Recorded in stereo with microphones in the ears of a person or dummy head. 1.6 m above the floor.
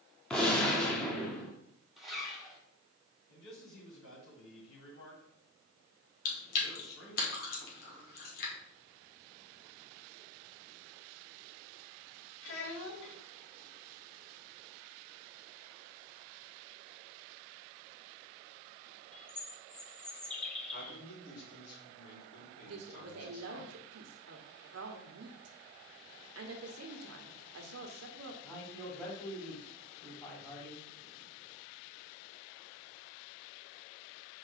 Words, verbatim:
And just as he was about to leave, he remarked, "You're shrinking." Mommy? Having eaten these things many, many, many This was times a is large fine. piece of raw meat, and at the same time, I saw several. I feel dreadfully weak, replied Hardy.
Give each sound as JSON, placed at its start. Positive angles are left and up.
{"t": 0.3, "sound": "a gunshot", "side_deg": 10, "distance_m": 0.9}
{"t": 2.0, "sound": "a zipper", "side_deg": -5, "distance_m": 2.0}
{"t": 3.3, "sound": "a man speaking", "side_deg": 80, "distance_m": 3.0}
{"t": 6.2, "sound": "chewing", "side_deg": 55, "distance_m": 2.5}
{"t": 12.4, "sound": "a child speaking", "side_deg": 70, "distance_m": 2.5}
{"t": 19.1, "sound": "a bird", "side_deg": 5, "distance_m": 1.0}
{"t": 20.7, "sound": "a man speaking", "side_deg": 65, "distance_m": 3.5}
{"t": 22.6, "sound": "a woman speaking", "side_deg": -80, "distance_m": 1.3}
{"t": 28.4, "sound": "a man speaking", "side_deg": 10, "distance_m": 3.5}